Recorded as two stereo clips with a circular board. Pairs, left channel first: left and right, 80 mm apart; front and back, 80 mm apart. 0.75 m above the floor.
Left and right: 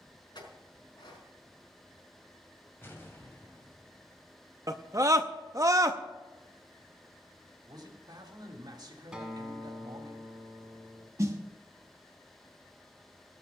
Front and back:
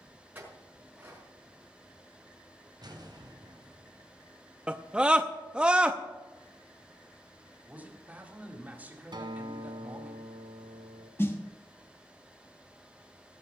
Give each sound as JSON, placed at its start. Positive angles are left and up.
{"t": 0.3, "sound": "a clink", "azimuth_deg": 115, "distance_m": 5.0}
{"t": 2.8, "sound": "an explosion", "azimuth_deg": 150, "distance_m": 2.5}
{"t": 4.7, "sound": "a scream", "azimuth_deg": -110, "distance_m": 0.6}
{"t": 7.7, "sound": "a man speaking", "azimuth_deg": -110, "distance_m": 2.0}
{"t": 9.1, "sound": "a guitar", "azimuth_deg": -170, "distance_m": 1.5}
{"t": 11.2, "sound": "a snare drum", "azimuth_deg": -50, "distance_m": 1.2}